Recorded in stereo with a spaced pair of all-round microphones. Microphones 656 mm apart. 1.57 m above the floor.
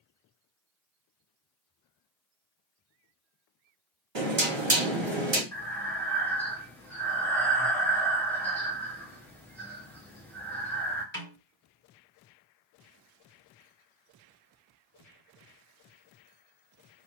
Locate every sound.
4.2 s knocking: 45° right (ahead or behind), 0.9 m
5.5 s breathing: 5° left (ahead or behind), 0.7 m
11.1 s a snare drum: 15° left (ahead or behind), 1.5 m